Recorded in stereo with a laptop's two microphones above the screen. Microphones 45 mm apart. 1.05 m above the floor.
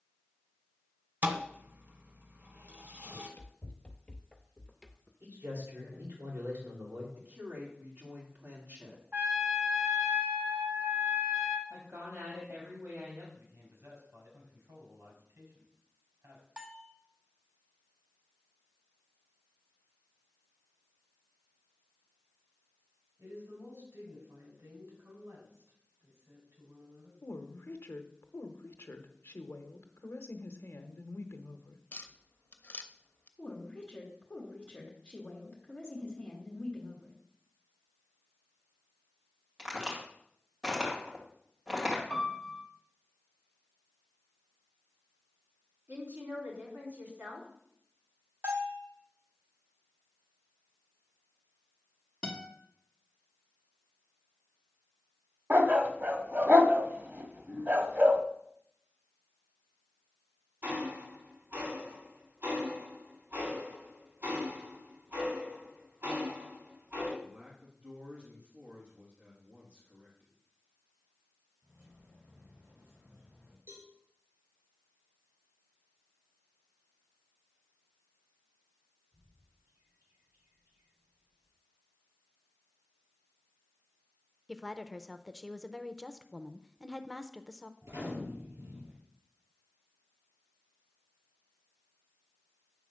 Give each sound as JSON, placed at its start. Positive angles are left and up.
{"t": 1.2, "sound": "a thud", "side_deg": -45, "distance_m": 1.2}
{"t": 3.1, "sound": "running footsteps", "side_deg": 40, "distance_m": 1.4}
{"t": 5.2, "sound": "a man speaking", "side_deg": -60, "distance_m": 3.0}
{"t": 7.2, "sound": "a woman speaking", "side_deg": -50, "distance_m": 2.5}
{"t": 9.1, "sound": "a trumpet", "side_deg": -45, "distance_m": 1.2}
{"t": 11.7, "sound": "a woman speaking", "side_deg": -75, "distance_m": 2.5}
{"t": 13.3, "sound": "a man speaking", "side_deg": -80, "distance_m": 4.5}
{"t": 16.6, "sound": "a bell", "side_deg": -20, "distance_m": 0.7}
{"t": 23.2, "sound": "a woman speaking", "side_deg": -80, "distance_m": 5.5}
{"t": 27.2, "sound": "a woman speaking", "side_deg": 70, "distance_m": 0.9}
{"t": 31.9, "sound": "tapping", "side_deg": 45, "distance_m": 0.8}
{"t": 33.4, "sound": "a woman speaking", "side_deg": 20, "distance_m": 1.5}
{"t": 39.6, "sound": "a crack", "side_deg": -10, "distance_m": 2.0}
{"t": 42.1, "sound": "a piano", "side_deg": 0, "distance_m": 2.0}
{"t": 45.9, "sound": "a woman speaking", "side_deg": -45, "distance_m": 3.5}
{"t": 48.4, "sound": "a bell", "side_deg": -60, "distance_m": 1.6}
{"t": 52.2, "sound": "a guitar", "side_deg": 20, "distance_m": 1.3}
{"t": 55.5, "sound": "a dog barking", "side_deg": -45, "distance_m": 1.0}
{"t": 60.6, "sound": "ticking", "side_deg": -50, "distance_m": 4.0}
{"t": 67.2, "sound": "a man speaking", "side_deg": -35, "distance_m": 1.5}
{"t": 71.6, "sound": "keys jangling", "side_deg": -70, "distance_m": 3.5}
{"t": 73.7, "sound": "a cowbell", "side_deg": -65, "distance_m": 4.0}
{"t": 79.1, "sound": "a bird", "side_deg": -90, "distance_m": 5.0}
{"t": 84.5, "sound": "a woman speaking", "side_deg": -5, "distance_m": 0.5}
{"t": 87.8, "sound": "a gunshot", "side_deg": -80, "distance_m": 5.5}